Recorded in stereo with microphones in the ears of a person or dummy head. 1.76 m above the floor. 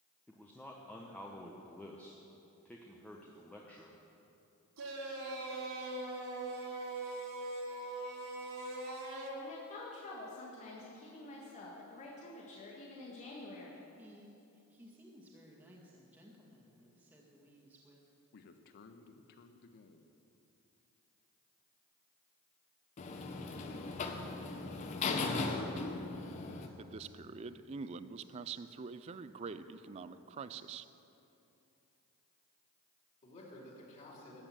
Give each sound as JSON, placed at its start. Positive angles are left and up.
{"t": 0.3, "sound": "a man speaking", "side_deg": 5, "distance_m": 1.2}
{"t": 4.8, "sound": "a shout", "side_deg": -85, "distance_m": 4.5}
{"t": 9.4, "sound": "a woman speaking", "side_deg": 40, "distance_m": 1.7}
{"t": 14.0, "sound": "a woman speaking", "side_deg": -10, "distance_m": 1.9}
{"t": 18.3, "sound": "a man speaking", "side_deg": 55, "distance_m": 1.2}
{"t": 23.0, "sound": "a buzzer", "side_deg": 40, "distance_m": 1.3}
{"t": 26.8, "sound": "a man speaking", "side_deg": -35, "distance_m": 0.6}
{"t": 33.2, "sound": "a man speaking", "side_deg": 40, "distance_m": 4.5}